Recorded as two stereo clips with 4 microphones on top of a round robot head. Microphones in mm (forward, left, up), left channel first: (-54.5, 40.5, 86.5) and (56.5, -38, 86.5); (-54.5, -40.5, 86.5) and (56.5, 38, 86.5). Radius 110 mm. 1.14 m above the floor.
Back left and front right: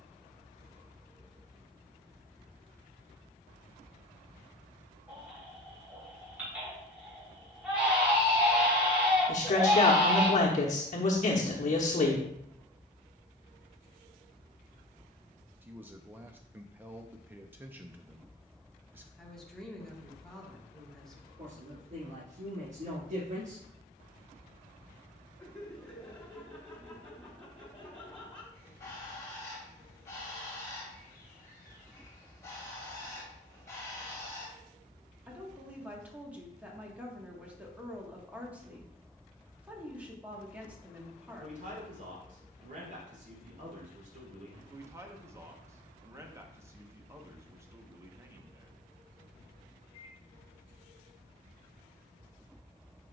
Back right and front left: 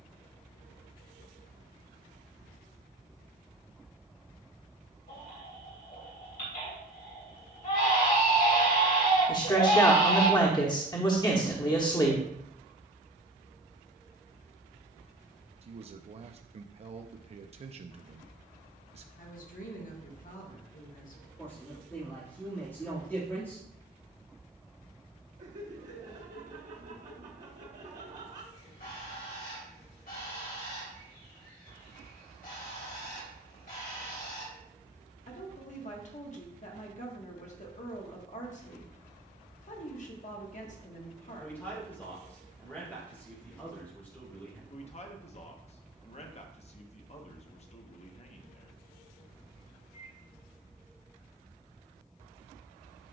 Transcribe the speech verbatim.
He stretched out on the blankets and was instantly asleep. He was at last compelled to pay attention to them. I was dreaming of your father, who has, of course, a little thing like you makes no difference. I don't believe I told you that my governor was the Earl of Ardsley. Funny you should bob against him in the park. So he tied up his ox and ran back to see if the others were still really hanging. So he tied up his ox and ran back to see if the others were still really hanging there.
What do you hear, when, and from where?
5.1 s a baby crying: 115° right, 3.5 m
9.3 s a man speaking: 160° left, 1.2 m
15.6 s a man speaking: 35° left, 0.6 m
19.2 s a woman speaking: 130° right, 1.6 m
21.4 s a man speaking: 70° right, 1.9 m
25.4 s laughter: 65° left, 1.1 m
28.5 s a bird: 145° right, 2.5 m
35.3 s a woman speaking: 115° right, 1.5 m
41.4 s a man speaking: 65° right, 3.5 m
44.7 s a man speaking: 105° right, 1.1 m
49.9 s a microwave: 150° right, 3.5 m